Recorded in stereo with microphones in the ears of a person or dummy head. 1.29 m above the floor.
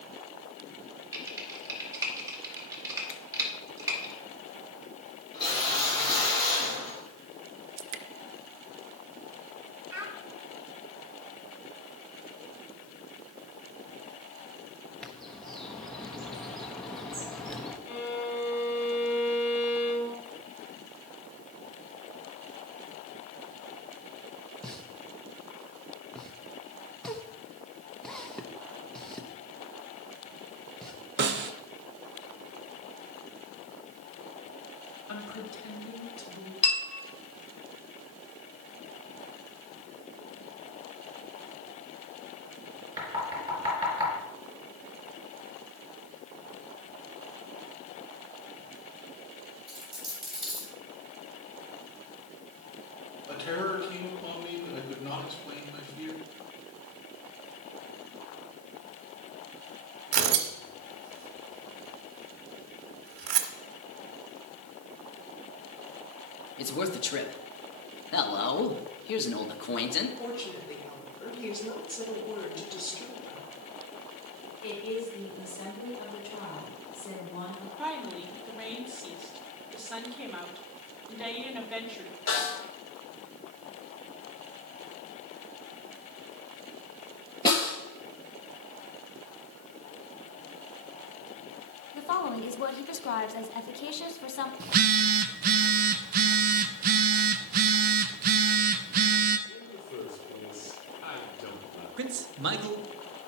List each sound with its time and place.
1.1 s typing on a keyboard: 10° right (ahead or behind), 2 m
3.1 s a finger snap: 45° left (ahead or behind), 1.1 m
5.3 s a whoosh: 25° left (ahead or behind), 6 m
7.8 s dripping: 50° right (ahead or behind), 0.5 m
9.9 s a child speaking: 10° right (ahead or behind), 4 m
15.0 s a bird: 5° left (ahead or behind), 1.1 m
17.9 s a violin: 80° left, 3.5 m
24.6 s a pop: 5° left (ahead or behind), 0.9 m
31.2 s a snare drum: 50° right (ahead or behind), 0.7 m
35.1 s a woman speaking: 80° left, 3 m
36.6 s a bell: 30° left (ahead or behind), 2 m
43.0 s knocking: 20° right (ahead or behind), 3 m
49.7 s a dropped coin: centre (ahead or behind), 3.5 m
53.3 s a man speaking: 25° left (ahead or behind), 5.5 m
60.1 s tearing paper: 50° right (ahead or behind), 1.0 m
66.6 s a man speaking: 55° left (ahead or behind), 1.3 m
70.2 s a woman speaking: 25° left (ahead or behind), 5.5 m
74.6 s a woman speaking: 75° left (ahead or behind), 3.5 m
77.8 s a woman speaking: centre (ahead or behind), 2 m
82.3 s a snare drum: 70° left (ahead or behind), 3 m
87.5 s a snare drum: 20° left (ahead or behind), 3.5 m
91.9 s a woman speaking: 60° left (ahead or behind), 1.0 m
94.6 s a phone buzzing: 40° right (ahead or behind), 0.7 m
99.5 s a man speaking: 75° left (ahead or behind), 1.3 m
102.0 s a man speaking: 55° right (ahead or behind), 1.2 m